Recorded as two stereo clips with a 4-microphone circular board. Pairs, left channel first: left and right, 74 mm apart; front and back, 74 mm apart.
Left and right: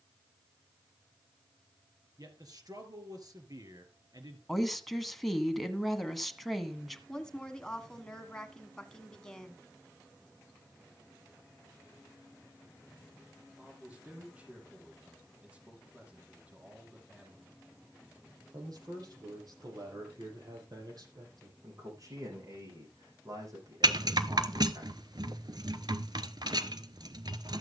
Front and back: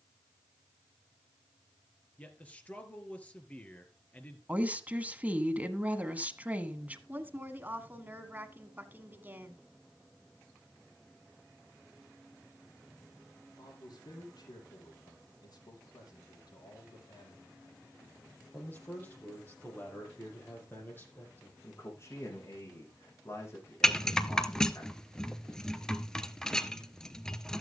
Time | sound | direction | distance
2.2 | a man speaking | 70° right | 3 m
4.5 | a woman speaking | 175° left | 1.2 m
7.1 | a woman speaking | 160° left | 1.4 m
13.6 | a man speaking | 20° right | 6 m
18.5 | a man speaking | 60° right | 7 m
21.6 | a man speaking | 55° right | 9 m
23.8 | a rattle | 80° right | 0.8 m